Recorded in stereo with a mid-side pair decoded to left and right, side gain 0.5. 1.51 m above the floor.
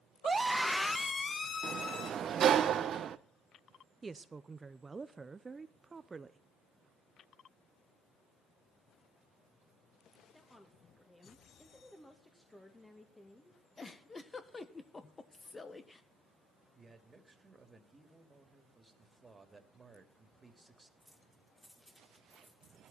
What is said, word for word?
He has spoken very well of her, very properly. Honestly, Graham, isn't it the most extraordinary thing? I know, silly. The admixture of an evil motive was the flaw that marred complete success.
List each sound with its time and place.
0.2 s a scream: 25° right, 1.3 m; by 2.1 s 50° left, 3 m
1.6 s a sliding door: 50° right, 1.1 m
4.0 s a woman speaking: 25° right, 0.7 m
10.3 s a woman speaking: 15° left, 2 m
13.8 s a giggle: 30° left, 1.6 m
16.8 s a man speaking: 25° right, 2.5 m
21.0 s keys jangling: 10° left, 3 m